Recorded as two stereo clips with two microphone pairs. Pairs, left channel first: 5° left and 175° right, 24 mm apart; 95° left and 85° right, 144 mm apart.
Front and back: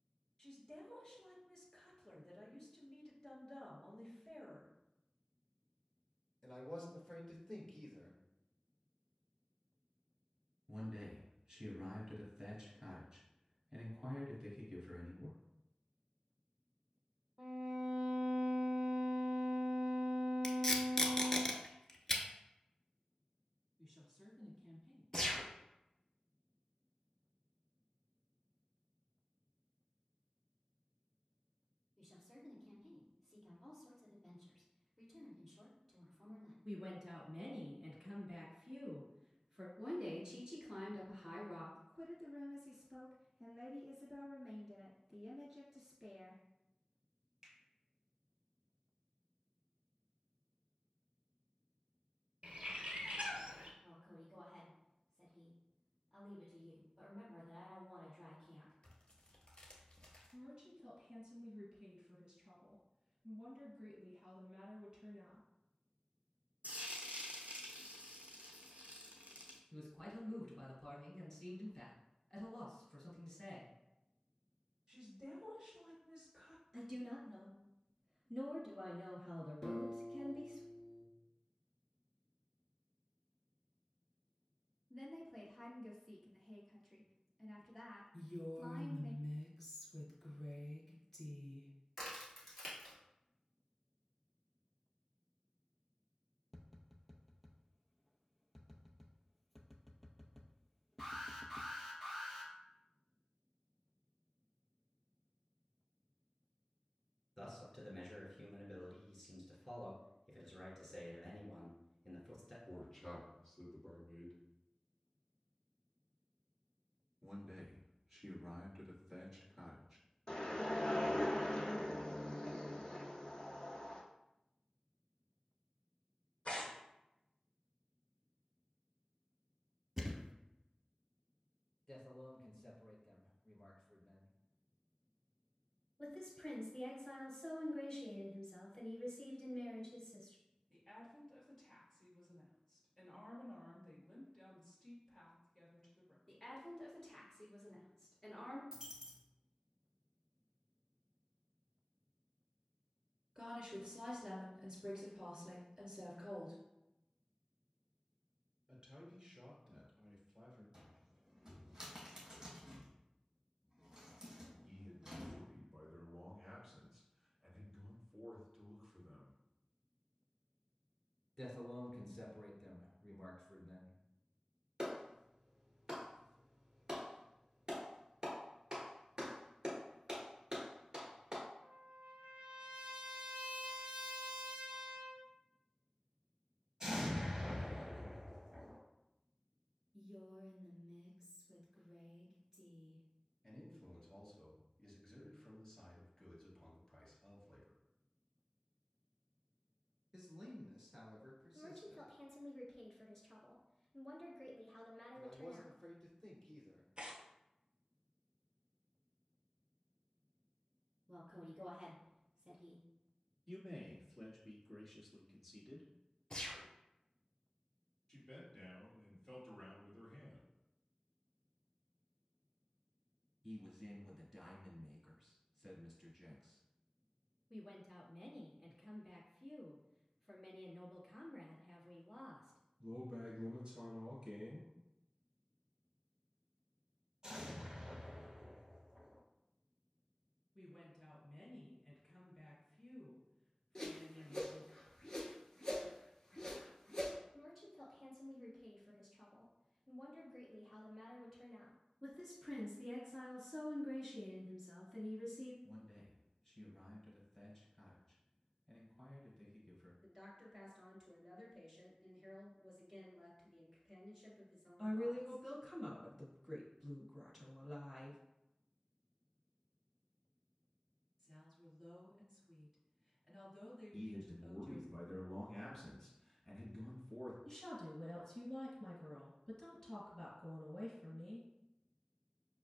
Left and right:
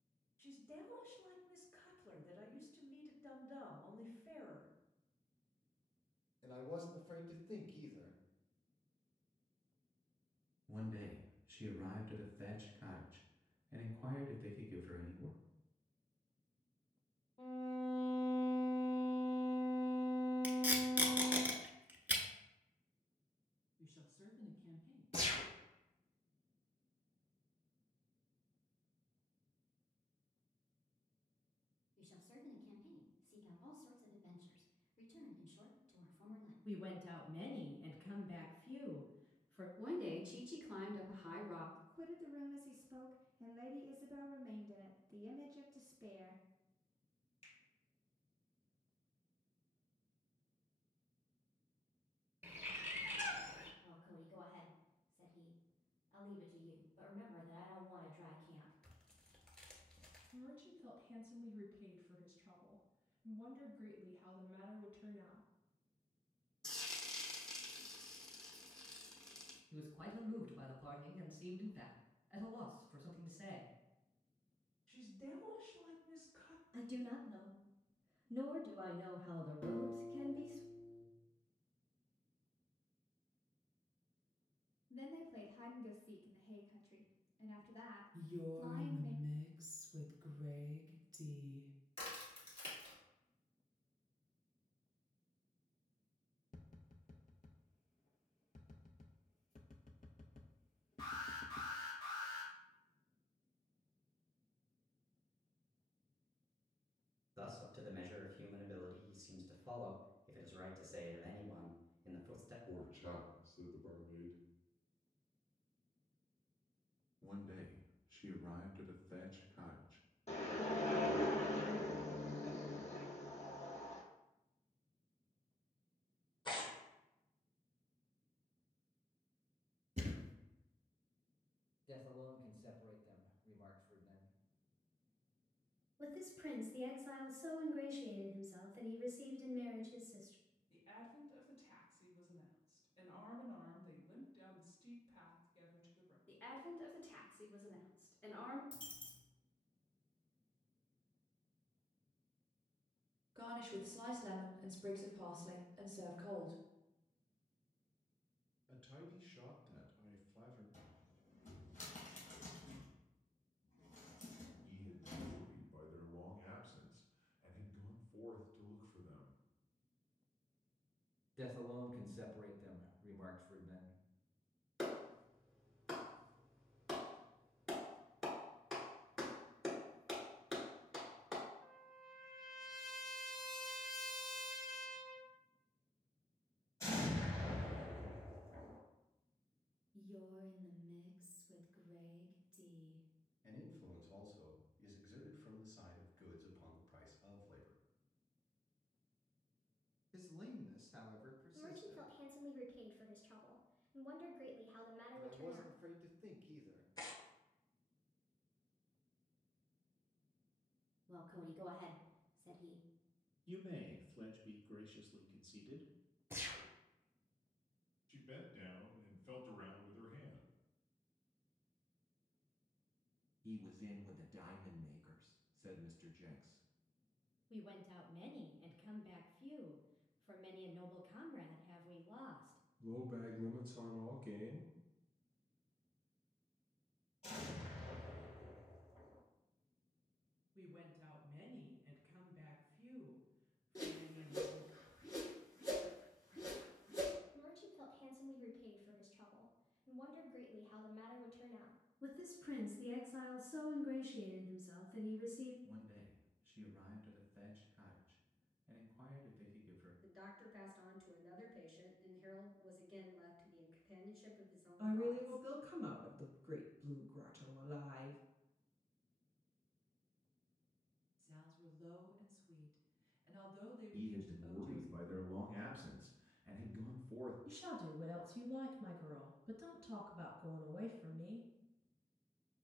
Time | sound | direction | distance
0.4 | a woman speaking | 45° left | 1.3 m
6.4 | a man speaking | 65° left | 1.5 m
10.7 | a man speaking | 145° right | 1.3 m
17.4 | a violin | 140° left | 0.9 m
20.4 | tape being pulled | 20° right | 0.5 m
23.8 | a woman speaking | 75° left | 1.3 m
25.1 | a gunshot | 70° left | 0.9 m
32.0 | a woman speaking | 95° left | 2.0 m
36.6 | a woman speaking | 145° left | 1.1 m
39.8 | a woman speaking | 165° right | 1.2 m
41.8 | a woman speaking | 120° right | 1.3 m
47.4 | a finger snap | 120° left | 2.0 m
52.4 | a bird | 160° right | 0.8 m
53.8 | a woman speaking | 95° left | 2.0 m
58.8 | tearing paper | 15° left | 0.9 m
60.3 | a woman speaking | 160° right | 1.7 m
66.6 | frying | straight behind | 0.8 m
69.7 | a man speaking | 15° right | 1.5 m
74.9 | a woman speaking | 175° left | 1.7 m
76.7 | a woman speaking | 100° right | 1.4 m
79.6 | a guitar | 30° left | 0.9 m
84.9 | a woman speaking | 95° left | 1.5 m
88.1 | a woman speaking | 55° right | 1.2 m
92.0 | a crack | 90° left | 1.7 m
96.5 | tapping | 95° left | 0.5 m
101.0 | an alarm | 115° left | 1.8 m
107.4 | a man speaking | 70° right | 1.5 m
112.7 | a man speaking | 80° left | 2.0 m
117.2 | a man speaking | 95° left | 1.3 m
120.3 | a whoosh | 60° left | 0.7 m
126.5 | tearing paper | 40° left | 0.9 m
130.0 | a thud | 90° right | 0.8 m
131.9 | a man speaking | 60° left | 1.5 m
136.0 | a woman speaking | 30° right | 1.2 m
140.7 | a woman speaking | 70° left | 1.9 m
146.3 | a woman speaking | 35° left | 1.3 m
148.7 | a dropped coin | 125° left | 0.9 m
153.3 | a woman speaking | 140° right | 1.5 m
158.7 | a man speaking | 175° left | 1.5 m
160.7 | a cupboard door | 120° left | 1.6 m
164.6 | a man speaking | 100° left | 2.0 m
171.4 | a man speaking | 5° left | 1.1 m
174.8 | a clap | 175° right | 1.1 m
181.6 | a trumpet | straight behind | 0.5 m
186.8 | an explosion | 145° left | 1.8 m
189.9 | a woman speaking | 160° right | 1.7 m
193.4 | a man speaking | 45° left | 1.6 m
200.1 | a man speaking | 175° right | 1.1 m
201.6 | a woman speaking | 35° left | 1.1 m
205.2 | a man speaking | 25° right | 1.1 m
207.0 | tearing paper | 150° left | 0.5 m
211.1 | a woman speaking | 145° right | 1.3 m
213.5 | a man speaking | 105° left | 1.3 m
216.3 | a gunshot | 15° right | 0.9 m
218.1 | a man speaking | 70° left | 1.6 m
223.4 | a man speaking | 100° right | 1.2 m
227.5 | a woman speaking | 105° left | 1.4 m
232.8 | a man speaking | 150° right | 1.6 m
237.2 | an explosion | 130° left | 1.1 m
240.6 | a woman speaking | 55° right | 1.5 m
243.8 | a whoosh | 50° left | 0.9 m
247.3 | a woman speaking | 110° left | 1.4 m
252.0 | a woman speaking | 75° left | 1.1 m
255.6 | a man speaking | 25° right | 1.5 m
260.0 | a woman speaking | 175° right | 1.7 m
264.8 | a woman speaking | 95° right | 1.1 m
271.2 | a woman speaking | 85° right | 1.3 m
273.9 | a man speaking | 30° right | 1.7 m
277.4 | a woman speaking | 35° right | 1.7 m